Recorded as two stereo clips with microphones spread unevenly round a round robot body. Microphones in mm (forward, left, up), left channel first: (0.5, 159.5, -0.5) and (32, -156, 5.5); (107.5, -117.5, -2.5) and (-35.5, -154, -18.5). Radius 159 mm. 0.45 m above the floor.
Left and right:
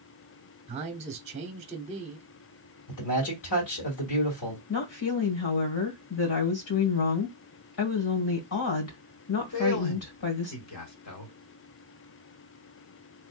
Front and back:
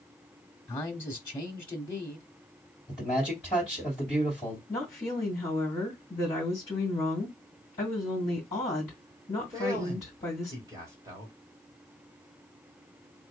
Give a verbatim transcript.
Times has changed indeed. At the magic touch of the beautiful. Not feeling, however, that I was doing wrong. I was only awed, not frightened by this. He gasped out.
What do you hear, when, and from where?
0.7 s a man speaking: 30° right, 1.0 m
2.9 s a man speaking: 90° left, 2.5 m
4.7 s a woman speaking: 75° left, 1.8 m
9.5 s a man speaking: 125° left, 1.9 m